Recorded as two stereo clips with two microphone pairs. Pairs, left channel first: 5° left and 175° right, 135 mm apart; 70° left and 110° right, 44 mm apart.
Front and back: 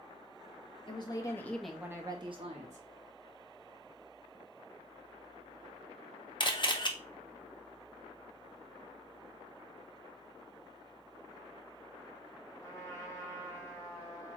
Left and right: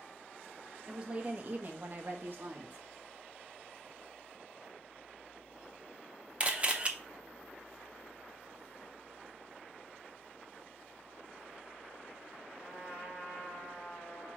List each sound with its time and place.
0.9 s a woman speaking: 40° right, 1.0 m; by 2.9 s 145° right, 1.0 m
6.4 s a camera shutter: 45° right, 0.6 m
12.6 s a trumpet: 75° left, 1.4 m